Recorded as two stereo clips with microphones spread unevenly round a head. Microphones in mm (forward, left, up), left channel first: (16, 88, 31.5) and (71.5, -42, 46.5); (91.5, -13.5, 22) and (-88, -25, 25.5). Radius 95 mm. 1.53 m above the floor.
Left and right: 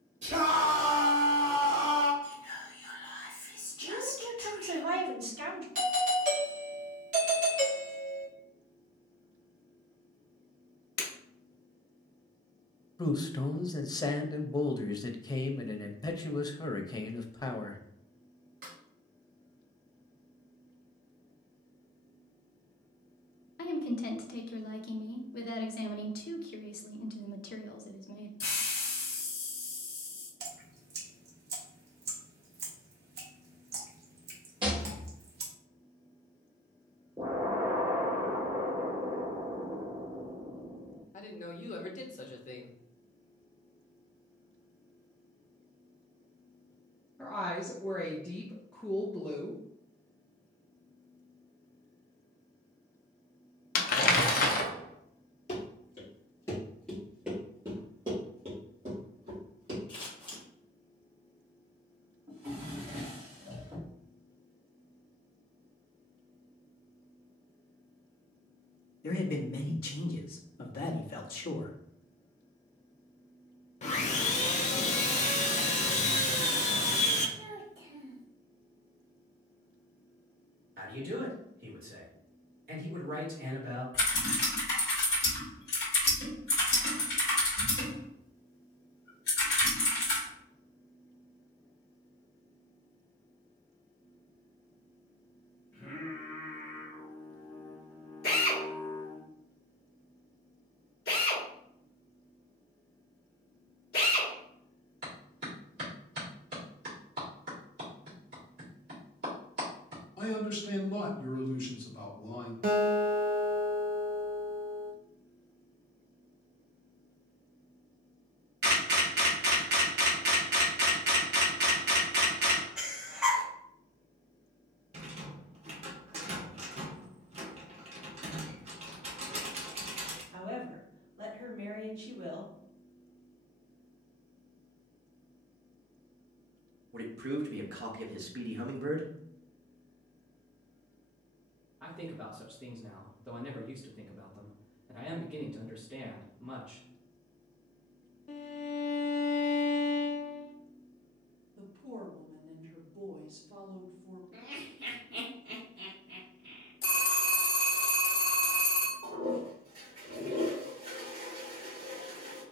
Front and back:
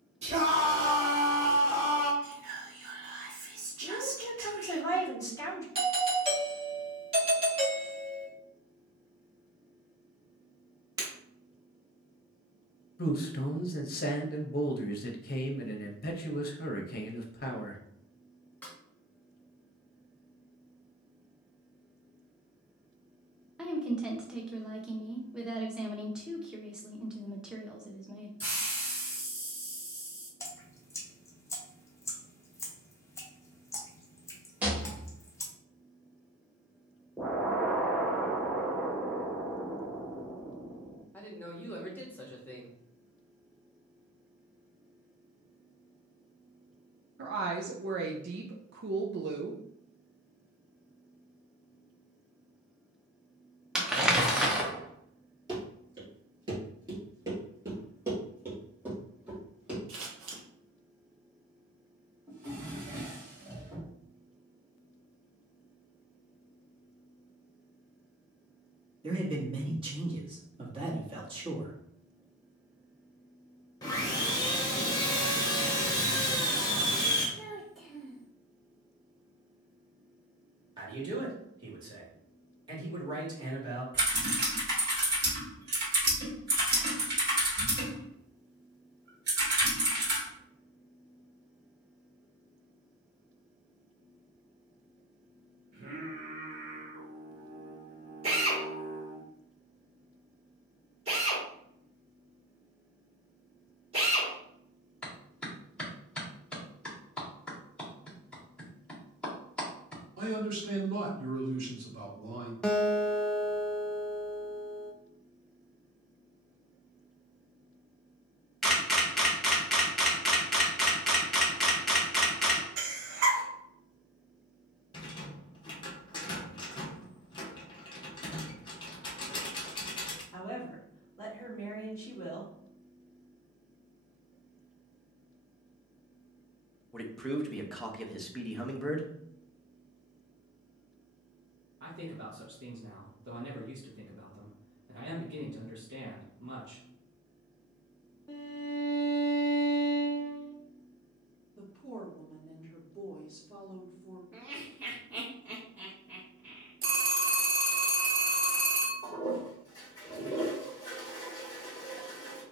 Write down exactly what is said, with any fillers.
Your life is just a totally raving scoundrel. Through stones and sand and boulders it came in an impetuous hurricane of power. I am content to take your liking me without examining too curiously into the materials it is made. I didn't know you ever did such a thing. Her eyes were a deep, cool blue. There had been many changes, of that he felt sure. How do you do it? He would say. And he would write Annabelle. I understand not your illusions about wine. However, let her marry and she will. Would it prove to be a copy of his Speedy Hummingbird? I think about such things now, though I never used to think about them, and I am beginning to understand much. The poor woman and her boys followed for...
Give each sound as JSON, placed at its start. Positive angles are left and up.
{"t": 0.2, "sound": "a scream", "azimuth_deg": -120, "distance_m": 1.9}
{"t": 2.2, "sound": "whispering", "azimuth_deg": 175, "distance_m": 1.5}
{"t": 3.8, "sound": "a woman speaking", "azimuth_deg": -70, "distance_m": 1.8}
{"t": 5.8, "sound": "a doorbell", "azimuth_deg": -115, "distance_m": 1.3}
{"t": 11.0, "sound": "breaking glass", "azimuth_deg": 110, "distance_m": 1.5}
{"t": 13.0, "sound": "a man speaking", "azimuth_deg": 50, "distance_m": 0.7}
{"t": 18.6, "sound": "a snare drum", "azimuth_deg": -75, "distance_m": 0.9}
{"t": 23.6, "sound": "a woman speaking", "azimuth_deg": 100, "distance_m": 0.8}
{"t": 28.4, "sound": "a hiss", "azimuth_deg": 105, "distance_m": 1.8}
{"t": 30.4, "sound": "dripping", "azimuth_deg": -70, "distance_m": 0.8}
{"t": 34.6, "sound": "a rattle", "azimuth_deg": -100, "distance_m": 1.0}
{"t": 37.2, "sound": "an explosion", "azimuth_deg": -85, "distance_m": 0.5}
{"t": 41.1, "sound": "a man speaking", "azimuth_deg": 85, "distance_m": 0.9}
{"t": 47.2, "sound": "a woman speaking", "azimuth_deg": -160, "distance_m": 0.5}
{"t": 53.8, "sound": "crumpling", "azimuth_deg": 100, "distance_m": 0.6}
{"t": 55.5, "sound": "running footsteps", "azimuth_deg": 135, "distance_m": 1.8}
{"t": 59.9, "sound": "scissors", "azimuth_deg": 175, "distance_m": 1.1}
{"t": 62.3, "sound": "a drawer", "azimuth_deg": -110, "distance_m": 1.9}
{"t": 69.0, "sound": "a man speaking", "azimuth_deg": 120, "distance_m": 1.1}
{"t": 73.8, "sound": "sawing", "azimuth_deg": 75, "distance_m": 0.8}
{"t": 77.4, "sound": "a child speaking", "azimuth_deg": -85, "distance_m": 2.0}
{"t": 80.8, "sound": "a man speaking", "azimuth_deg": -110, "distance_m": 2.0}
{"t": 83.9, "sound": "typing on a keyboard", "azimuth_deg": 150, "distance_m": 1.7}
{"t": 95.7, "sound": "singing", "azimuth_deg": -170, "distance_m": 1.2}
{"t": 98.2, "sound": "a drill", "azimuth_deg": 130, "distance_m": 1.6}
{"t": 105.0, "sound": "a clap", "azimuth_deg": -80, "distance_m": 2.5}
{"t": 110.2, "sound": "a man speaking", "azimuth_deg": 175, "distance_m": 2.0}
{"t": 112.6, "sound": "a guitar", "azimuth_deg": -80, "distance_m": 0.6}
{"t": 118.6, "sound": "a camera shutter", "azimuth_deg": -85, "distance_m": 1.3}
{"t": 122.8, "sound": "breathing", "azimuth_deg": -150, "distance_m": 0.8}
{"t": 124.9, "sound": "a rattle", "azimuth_deg": -55, "distance_m": 0.6}
{"t": 130.3, "sound": "a woman speaking", "azimuth_deg": -70, "distance_m": 2.0}
{"t": 136.9, "sound": "a man speaking", "azimuth_deg": -85, "distance_m": 0.8}
{"t": 141.8, "sound": "a man speaking", "azimuth_deg": -150, "distance_m": 1.2}
{"t": 148.3, "sound": "a violin", "azimuth_deg": 75, "distance_m": 0.6}
{"t": 151.6, "sound": "a woman speaking", "azimuth_deg": -90, "distance_m": 2.0}
{"t": 154.3, "sound": "laughter", "azimuth_deg": -95, "distance_m": 1.8}
{"t": 156.8, "sound": "a phone ringing", "azimuth_deg": 150, "distance_m": 0.8}
{"t": 159.0, "sound": "a toilet flushing", "azimuth_deg": -65, "distance_m": 2.0}